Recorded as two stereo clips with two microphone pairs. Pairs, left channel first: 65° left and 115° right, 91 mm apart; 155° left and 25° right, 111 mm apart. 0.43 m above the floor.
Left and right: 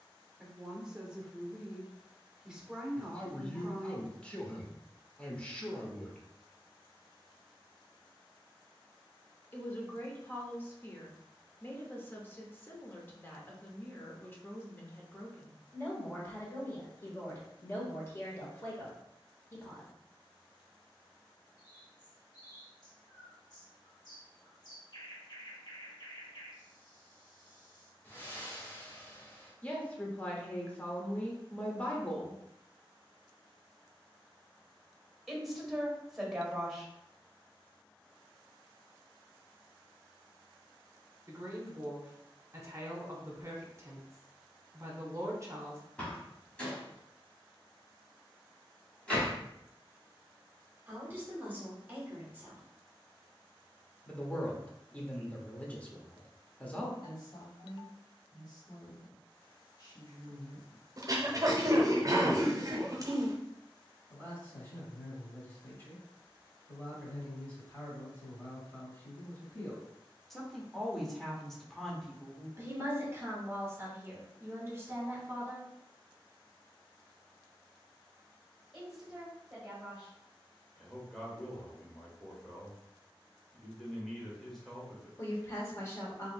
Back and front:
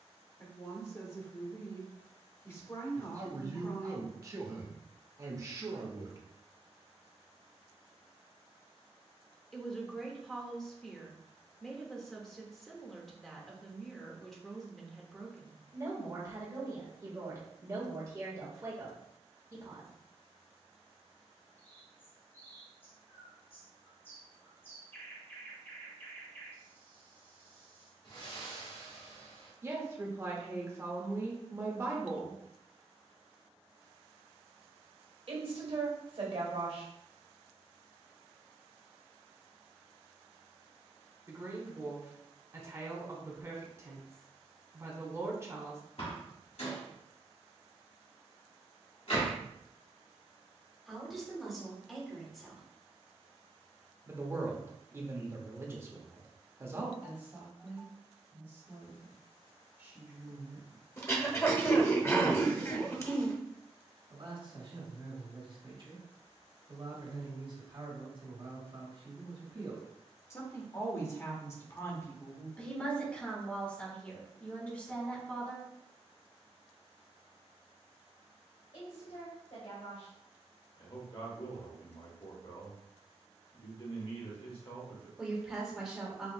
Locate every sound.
0.4 s a woman speaking: 175° left, 1.0 m
3.0 s a man speaking: straight ahead, 0.9 m
9.5 s a woman speaking: 75° left, 0.8 m
15.7 s a woman speaking: 20° left, 1.5 m
21.6 s a bird: 85° left, 1.3 m
28.0 s breathing: 125° left, 2 m
29.6 s a woman speaking: 10° left, 0.8 m
35.3 s a woman speaking: 25° right, 1.5 m
41.3 s a woman speaking: 80° right, 1.1 m
46.0 s a door slam: 145° left, 2.0 m
50.9 s a woman speaking: 120° right, 1.2 m
54.1 s a man speaking: 10° left, 0.8 m
57.0 s a woman speaking: 45° left, 2 m
61.0 s throat clearing: 150° right, 0.8 m
64.1 s a man speaking: 5° left, 2.0 m
70.3 s a woman speaking: 155° left, 0.9 m
72.6 s a woman speaking: 140° right, 1.3 m
78.7 s a woman speaking: 165° left, 2 m
80.8 s a man speaking: 155° left, 1.3 m
85.2 s a woman speaking: 60° left, 1.3 m